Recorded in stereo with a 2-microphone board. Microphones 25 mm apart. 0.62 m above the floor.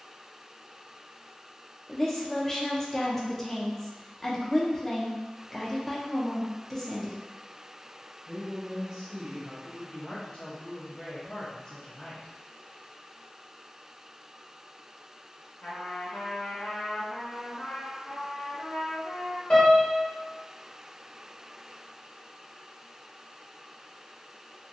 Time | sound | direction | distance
1.9 | a woman speaking | 20° left (ahead or behind) | 0.6 m
8.3 | a man speaking | 15° right (ahead or behind) | 1.3 m
9.6 | a woman speaking | 35° left (ahead or behind) | 0.7 m
15.6 | a trumpet | 70° left (ahead or behind) | 1.2 m
19.5 | a piano | 40° left (ahead or behind) | 1.4 m